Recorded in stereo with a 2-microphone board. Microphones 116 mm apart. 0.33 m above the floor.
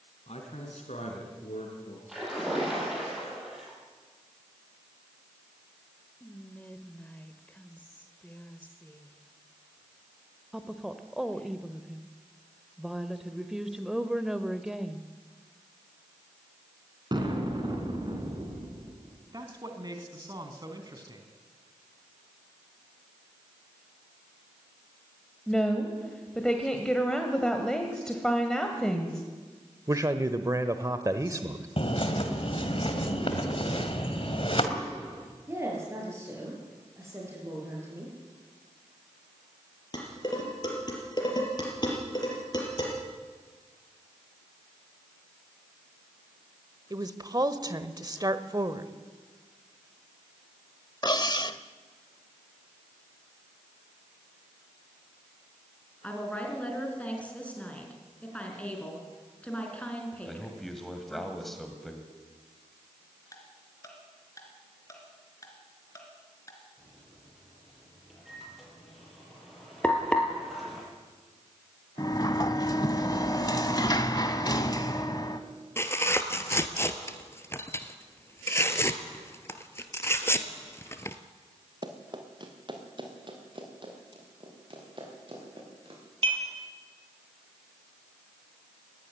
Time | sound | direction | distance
0.3 | a man speaking | 70° left (ahead or behind) | 3.5 m
2.1 | a splash | 5° right (ahead or behind) | 7 m
6.2 | whispering | 15° left (ahead or behind) | 1.2 m
10.5 | a woman speaking | 5° right (ahead or behind) | 0.9 m
17.1 | an explosion | 40° right (ahead or behind) | 3.5 m
19.3 | a man speaking | 35° right (ahead or behind) | 3 m
25.5 | a woman speaking | 5° left (ahead or behind) | 1.8 m
29.9 | a man speaking | 30° right (ahead or behind) | 1.0 m
31.8 | a bird | 50° left (ahead or behind) | 2.0 m
35.5 | a woman speaking | 25° right (ahead or behind) | 8 m
39.9 | dishes clattering | 35° left (ahead or behind) | 5 m
46.9 | a woman speaking | 35° right (ahead or behind) | 1.2 m
51.0 | cutlery clinking | 35° left (ahead or behind) | 0.6 m
56.0 | a woman speaking | 10° left (ahead or behind) | 4.5 m
60.2 | a man speaking | centre (ahead or behind) | 2 m
63.3 | ticking | 30° left (ahead or behind) | 3.5 m
66.8 | a microwave | centre (ahead or behind) | 9.5 m
69.8 | frying | 10° left (ahead or behind) | 3.5 m
72.0 | a sliding door | 35° left (ahead or behind) | 0.9 m
75.8 | tearing paper | 20° left (ahead or behind) | 1.2 m
81.8 | running footsteps | 40° right (ahead or behind) | 2.5 m
86.2 | dishes clattering | 50° right (ahead or behind) | 4.5 m